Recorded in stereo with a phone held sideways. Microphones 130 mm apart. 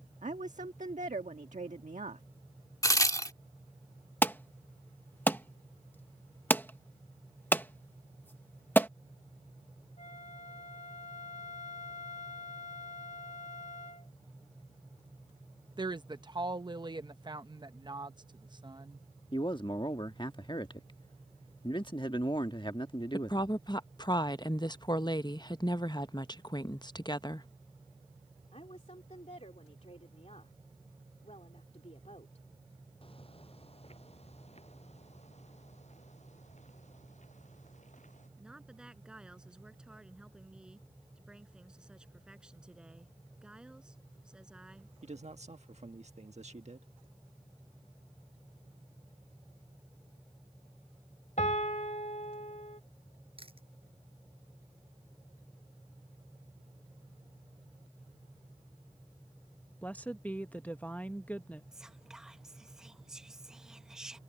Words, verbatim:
I was something better when he traded me off. There is the tall lily in the fountain that nods to the sun. He was, moreover, half a heretic, and Vincent had been warned to have nothing to do but with proper p pride and this poor lady had never had much acquaintance together. I was something better when he traded me off. Well enough to be a boat. Not but that Giles has worked hard in helping me to bring things to such perfection today. Giles, says I. He does not suffer from these things as she did. Blessed be the divine goodness. Sometimes the things you see in the ship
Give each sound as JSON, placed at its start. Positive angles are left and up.
{"t": 0.2, "sound": "a woman speaking", "side_deg": -70}
{"t": 2.8, "sound": "a crack", "side_deg": 25}
{"t": 4.2, "sound": "an alarm", "side_deg": 15}
{"t": 10.0, "sound": "a flute", "side_deg": 65}
{"t": 15.8, "sound": "a woman speaking", "side_deg": -35}
{"t": 19.3, "sound": "a man speaking", "side_deg": 40}
{"t": 23.1, "sound": "a woman speaking", "side_deg": 35}
{"t": 28.5, "sound": "a woman speaking", "side_deg": 60}
{"t": 33.0, "sound": "footsteps", "side_deg": 45}
{"t": 38.4, "sound": "a woman speaking", "side_deg": -5}
{"t": 45.0, "sound": "a man speaking", "side_deg": -60}
{"t": 51.4, "sound": "a piano", "side_deg": 65}
{"t": 53.4, "sound": "chewing", "side_deg": -45}
{"t": 59.8, "sound": "a woman speaking", "side_deg": 10}
{"t": 61.7, "sound": "whispering", "side_deg": -5}